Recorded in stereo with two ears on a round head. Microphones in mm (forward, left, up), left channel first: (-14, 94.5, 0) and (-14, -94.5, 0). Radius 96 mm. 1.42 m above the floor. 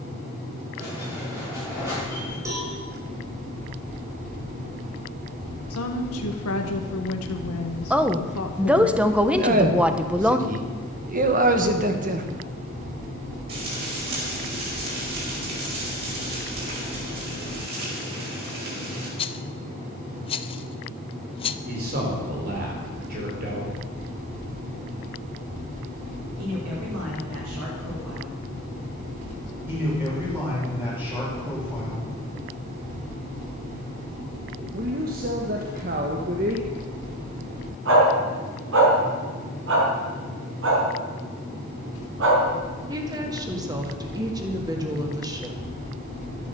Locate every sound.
0.8 s a squeak: 10° right (ahead or behind), 7.5 m
2.5 s a cowbell: 15° right (ahead or behind), 3.5 m
5.7 s a woman speaking: 85° left, 1.4 m
7.9 s a woman speaking: 5° right (ahead or behind), 0.9 m
9.4 s a man speaking: 40° right (ahead or behind), 1.5 m
13.5 s frying: 50° right (ahead or behind), 5.5 m
19.2 s a rattle: 25° left (ahead or behind), 0.6 m
21.7 s a man speaking: 45° right (ahead or behind), 4 m
26.4 s a man speaking: 75° right (ahead or behind), 5.5 m
29.7 s a man speaking: 10° right (ahead or behind), 6 m
34.6 s a man speaking: 40° right (ahead or behind), 1.2 m
37.9 s a dog barking: 70° right (ahead or behind), 4.5 m
42.9 s a woman speaking: 20° right (ahead or behind), 2 m